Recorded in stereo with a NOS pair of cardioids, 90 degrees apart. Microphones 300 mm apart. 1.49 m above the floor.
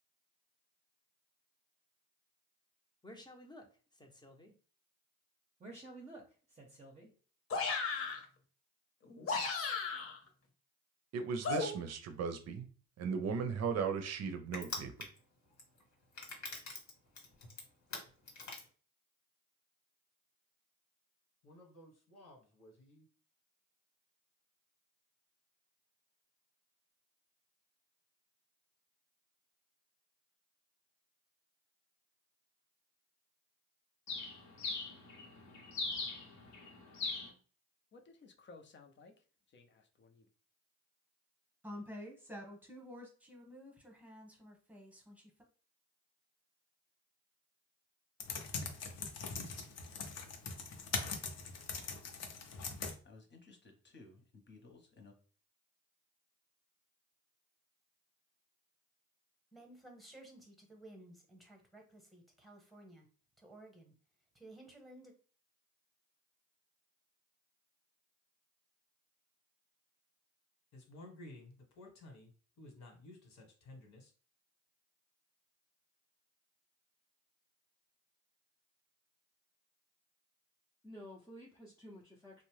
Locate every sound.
3.0 s a man speaking: 15° left, 0.7 m
5.6 s a man speaking: 25° right, 0.7 m
7.5 s a shout: 50° left, 0.9 m
11.1 s a man speaking: 60° right, 0.6 m
14.5 s crushing: 70° left, 1.2 m
21.4 s a man speaking: 70° left, 1.2 m
34.1 s a bird: 65° left, 0.8 m
37.9 s a man speaking: 40° left, 0.5 m
41.6 s a woman speaking: 5° right, 1.1 m
43.2 s a woman speaking: 5° right, 1.1 m
48.2 s typing on a keyboard: 60° left, 0.6 m
53.0 s a man speaking: 40° left, 0.9 m
59.5 s a woman speaking: straight ahead, 1.0 m
70.7 s a man speaking: 65° left, 1.2 m
80.8 s a woman speaking: 10° left, 0.6 m